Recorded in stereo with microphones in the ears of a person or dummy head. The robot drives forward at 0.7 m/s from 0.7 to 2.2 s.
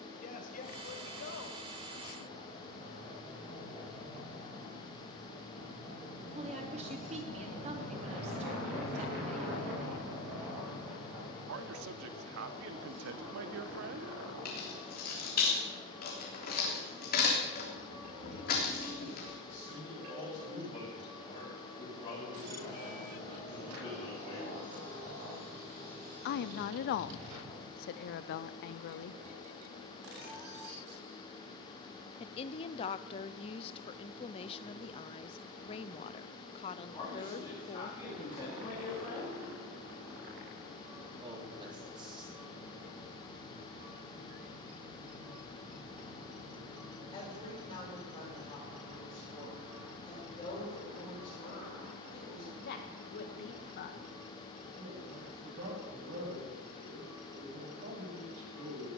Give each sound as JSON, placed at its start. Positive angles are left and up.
{"t": 0.2, "sound": "a man speaking", "side_deg": 50, "distance_m": 1.7}
{"t": 6.3, "sound": "a woman speaking", "side_deg": -35, "distance_m": 3.0}
{"t": 11.5, "sound": "a man speaking", "side_deg": -60, "distance_m": 1.1}
{"t": 14.4, "sound": "keys jangling", "side_deg": 45, "distance_m": 3.5}
{"t": 19.4, "sound": "a man speaking", "side_deg": 30, "distance_m": 9.0}
{"t": 26.2, "sound": "a woman speaking", "side_deg": 60, "distance_m": 0.6}
{"t": 32.2, "sound": "a woman speaking", "side_deg": 30, "distance_m": 0.6}
{"t": 36.9, "sound": "a man speaking", "side_deg": 25, "distance_m": 4.5}
{"t": 41.2, "sound": "a man speaking", "side_deg": -25, "distance_m": 4.0}
{"t": 47.1, "sound": "a woman speaking", "side_deg": 25, "distance_m": 9.5}
{"t": 52.6, "sound": "a woman speaking", "side_deg": 55, "distance_m": 1.5}
{"t": 54.8, "sound": "a man speaking", "side_deg": -75, "distance_m": 7.5}